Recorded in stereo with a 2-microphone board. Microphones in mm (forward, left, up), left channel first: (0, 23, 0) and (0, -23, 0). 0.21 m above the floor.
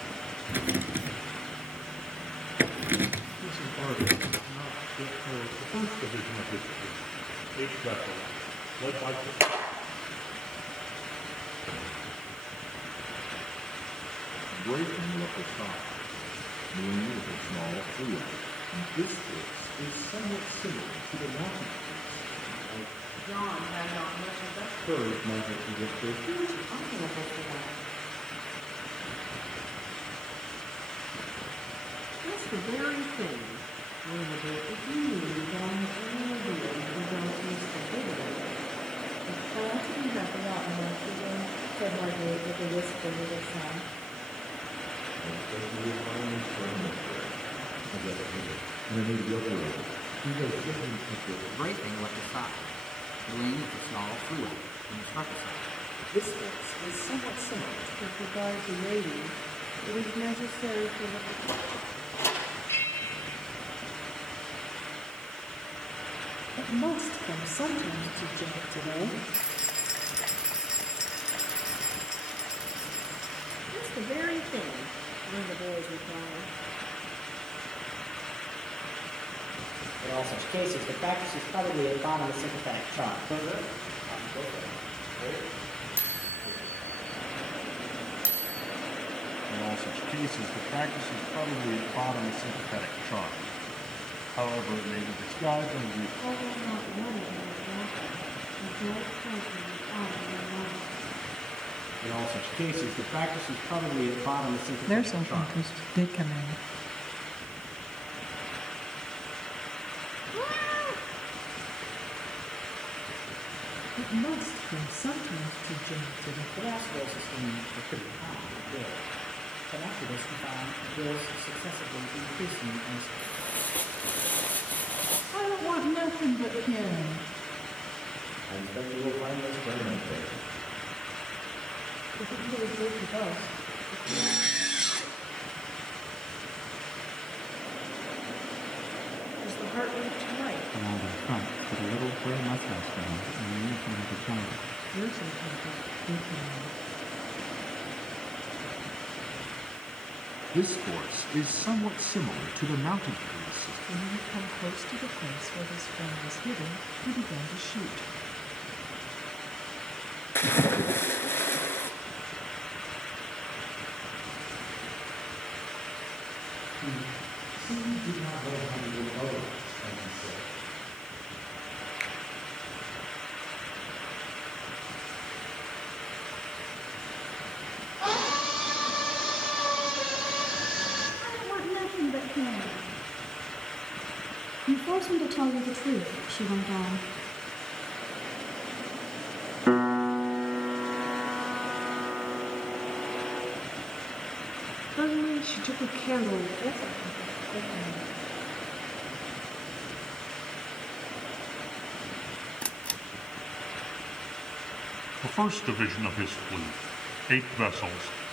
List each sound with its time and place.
0.5 s a rattle: 55° right (ahead or behind), 1.0 m
3.4 s a man speaking: 20° right (ahead or behind), 2.5 m
5.6 s a man speaking: 50° left (ahead or behind), 4 m
9.4 s a clap: 65° right (ahead or behind), 3 m
11.7 s a thud: 85° right, 9.5 m
14.5 s a man speaking: 50° left (ahead or behind), 2.5 m
18.9 s a man speaking: 40° left (ahead or behind), 3 m
23.2 s a woman speaking: 5° right (ahead or behind), 7.5 m
24.8 s a man speaking: 55° right (ahead or behind), 4 m
26.3 s a woman speaking: 80° right, 8 m
32.2 s a woman speaking: 40° right (ahead or behind), 2 m
34.7 s a woman speaking: 40° right (ahead or behind), 5 m
39.5 s a woman speaking: 70° right (ahead or behind), 4.5 m
45.2 s a man speaking: 35° right (ahead or behind), 9.5 m
47.9 s a man speaking: 60° right (ahead or behind), 3 m
51.5 s a man speaking: 40° left (ahead or behind), 2 m
56.1 s a man speaking: 60° left (ahead or behind), 6 m
58.0 s a woman speaking: 15° right (ahead or behind), 3.5 m
61.3 s a sliding door: 65° left (ahead or behind), 6.5 m
62.7 s a bell: 60° left (ahead or behind), 1.2 m
66.6 s a woman speaking: 60° left (ahead or behind), 7 m
69.3 s keys jangling: 20° right (ahead or behind), 0.8 m
73.7 s a woman speaking: 45° right (ahead or behind), 3 m
80.0 s a man speaking: 70° right (ahead or behind), 5.5 m
83.3 s a bicycle bell: 50° right (ahead or behind), 7 m
89.5 s a man speaking: 15° left (ahead or behind), 1.2 m
96.2 s a woman speaking: 50° left (ahead or behind), 2.5 m
102.0 s a man speaking: 35° right (ahead or behind), 2 m
104.9 s a woman speaking: 10° left (ahead or behind), 1.1 m
110.3 s a cat meowing: 20° left (ahead or behind), 2.5 m
114.0 s a woman speaking: 65° left (ahead or behind), 2 m
116.6 s a man speaking: 35° right (ahead or behind), 4 m
123.2 s tearing paper: 40° left (ahead or behind), 2.5 m
125.3 s a woman speaking: 15° left (ahead or behind), 2 m
128.5 s a man speaking: 80° right, 8.5 m
132.2 s a woman speaking: 35° left (ahead or behind), 7 m
134.1 s a zipper: 15° right (ahead or behind), 2 m
139.4 s a woman speaking: 5° left (ahead or behind), 4 m
140.7 s a man speaking: 35° left (ahead or behind), 1.4 m
144.9 s a woman speaking: 10° right (ahead or behind), 1.7 m
150.5 s a man speaking: 35° right (ahead or behind), 1.2 m
153.9 s a woman speaking: 5° left (ahead or behind), 1.0 m
160.3 s a splash: 60° left (ahead or behind), 2.0 m
166.8 s a man speaking: 25° right (ahead or behind), 8.5 m
172.0 s a finger snap: 5° right (ahead or behind), 2.5 m
178.0 s a scream: 15° right (ahead or behind), 7.5 m
181.2 s a woman speaking: 55° left (ahead or behind), 3 m
184.7 s a woman speaking: 5° right (ahead or behind), 1.6 m
189.7 s a piano: 30° right (ahead or behind), 3 m
195.0 s a woman speaking: 25° left (ahead or behind), 2.5 m
196.6 s a woman speaking: 55° left (ahead or behind), 6.5 m
202.6 s a camera shutter: 30° left (ahead or behind), 0.5 m
205.2 s a man speaking: 10° right (ahead or behind), 1.2 m